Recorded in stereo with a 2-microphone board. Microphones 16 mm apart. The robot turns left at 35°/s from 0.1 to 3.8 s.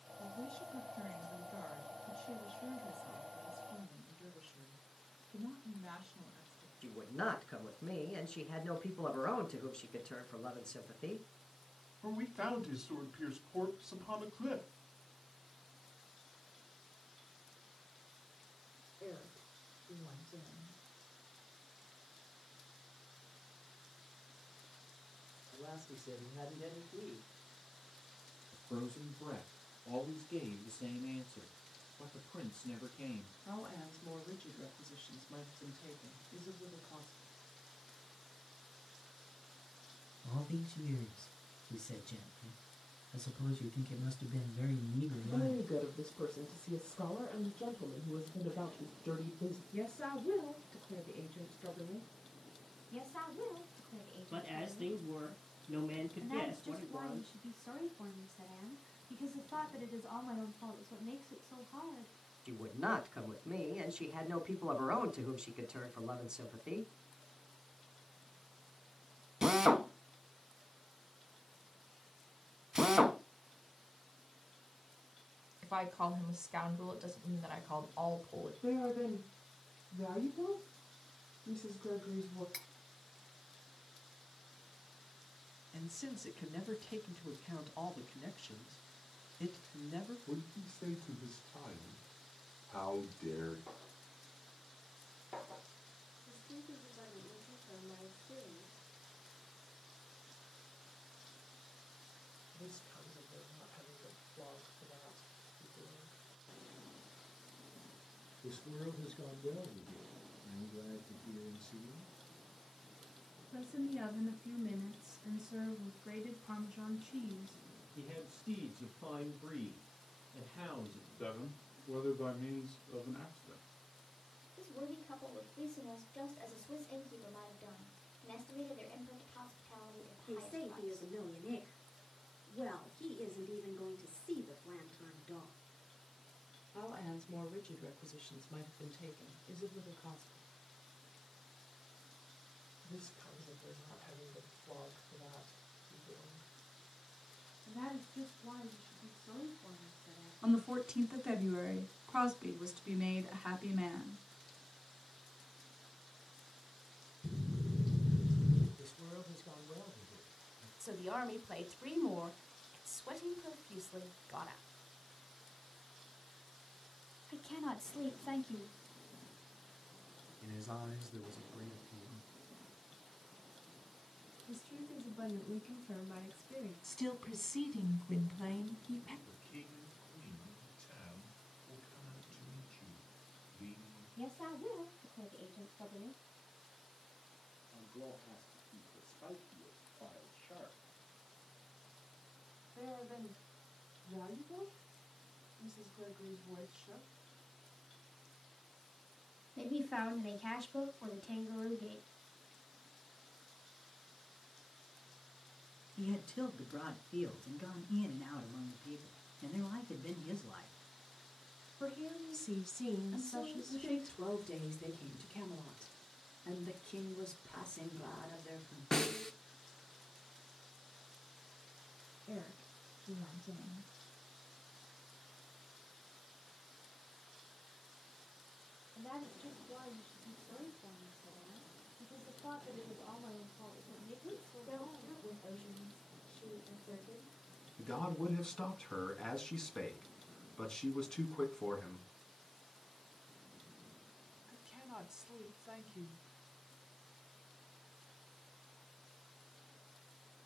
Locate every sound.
0.2 s a woman speaking: 110° left, 3 m; by 6.7 s 15° right, 3 m
6.8 s a man speaking: 45° left (ahead or behind), 1.9 m
12.0 s a man speaking: 20° right (ahead or behind), 1.5 m
19.0 s a woman speaking: 75° left (ahead or behind), 6.5 m
25.5 s a man speaking: 10° right (ahead or behind), 3 m
28.5 s a man speaking: 55° left (ahead or behind), 5 m
33.5 s a woman speaking: 65° left (ahead or behind), 3.5 m
40.2 s a man speaking: 50° left (ahead or behind), 2.5 m
45.2 s a woman speaking: 60° left (ahead or behind), 5.5 m
49.7 s a woman speaking: 50° left (ahead or behind), 4 m
52.9 s a woman speaking: 50° left (ahead or behind), 3 m
54.3 s a man speaking: 25° right (ahead or behind), 4 m
56.2 s a woman speaking: 20° left (ahead or behind), 1.5 m
62.5 s a man speaking: 40° right (ahead or behind), 1.3 m
69.4 s a drill: 35° right (ahead or behind), 0.8 m
75.6 s a woman speaking: 30° right (ahead or behind), 1.3 m
78.6 s a woman speaking: 45° left (ahead or behind), 2 m
82.5 s cutlery clinking: 5° left (ahead or behind), 0.9 m
85.7 s a man speaking: 5° left (ahead or behind), 1.3 m
90.3 s a man speaking: 75° left (ahead or behind), 5.5 m
93.7 s a clink: 5° right (ahead or behind), 2.5 m
96.3 s a woman speaking: 80° left, 6.5 m
102.5 s a woman speaking: 75° left (ahead or behind), 5.5 m
108.4 s a man speaking: 50° left (ahead or behind), 3.5 m
113.5 s a woman speaking: 10° right (ahead or behind), 2.5 m
118.0 s a man speaking: 20° right (ahead or behind), 1.7 m
121.2 s a man speaking: 70° left (ahead or behind), 4.5 m
124.6 s a woman speaking: 70° left (ahead or behind), 4.5 m
130.3 s a woman speaking: 65° left (ahead or behind), 3 m
136.7 s a woman speaking: 65° left (ahead or behind), 3.5 m
142.8 s a woman speaking: 65° left (ahead or behind), 6 m
147.7 s a woman speaking: 50° left (ahead or behind), 2.5 m
150.4 s a woman speaking: 40° right (ahead or behind), 1.6 m
157.2 s breathing: 5° left (ahead or behind), 0.9 m
158.8 s a man speaking: 25° left (ahead or behind), 1.2 m
160.8 s a woman speaking: 10° right (ahead or behind), 1.1 m
167.3 s a woman speaking: 30° left (ahead or behind), 1.2 m
170.4 s a man speaking: 25° right (ahead or behind), 1.5 m
174.5 s a woman speaking: 5° left (ahead or behind), 2.5 m
176.8 s a woman speaking: 20° left (ahead or behind), 2.0 m
179.3 s a man speaking: 70° left (ahead or behind), 4.5 m
184.2 s a woman speaking: 65° left (ahead or behind), 6 m
187.7 s a man speaking: 70° left (ahead or behind), 3.5 m
192.8 s a woman speaking: 30° right (ahead or behind), 1.4 m
199.6 s a man speaking: 15° left (ahead or behind), 1.0 m
206.0 s a man speaking: 60° left (ahead or behind), 1.8 m
211.8 s a woman speaking: 25° left (ahead or behind), 2 m
213.1 s a woman speaking: 50° left (ahead or behind), 2.5 m
218.9 s a snare drum: 35° left (ahead or behind), 0.8 m
222.3 s a woman speaking: 15° left (ahead or behind), 2 m
228.9 s a woman speaking: 55° left (ahead or behind), 5 m
234.2 s a woman speaking: 80° left, 5.5 m
237.8 s a man speaking: 40° left (ahead or behind), 2 m
244.5 s a woman speaking: 30° right (ahead or behind), 1.1 m